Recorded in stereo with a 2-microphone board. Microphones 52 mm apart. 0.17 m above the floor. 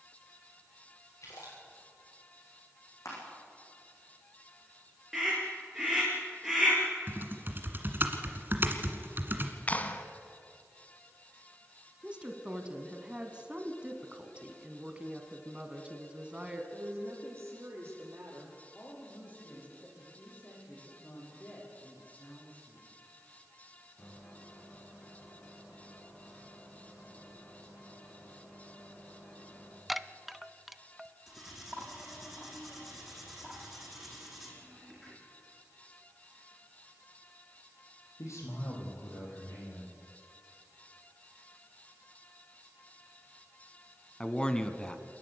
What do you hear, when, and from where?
1.2 s a splash: 85° left, 6.5 m
3.0 s crushing: 65° left (ahead or behind), 10 m
5.1 s a scream: 5° right (ahead or behind), 3.5 m
7.1 s typing on a keyboard: 40° right (ahead or behind), 1.7 m
9.7 s a clap: 30° left (ahead or behind), 1.3 m
12.0 s a woman speaking: 20° right (ahead or behind), 1.6 m
16.7 s a woman speaking: 50° right (ahead or behind), 7 m
18.8 s a woman speaking: 30° left (ahead or behind), 7 m
24.0 s a microwave: 50° left (ahead or behind), 7 m
29.9 s a chime: centre (ahead or behind), 0.5 m
31.3 s cutlery clinking: centre (ahead or behind), 5 m
38.2 s a man speaking: 65° left (ahead or behind), 5 m
44.2 s a man speaking: 15° left (ahead or behind), 1.2 m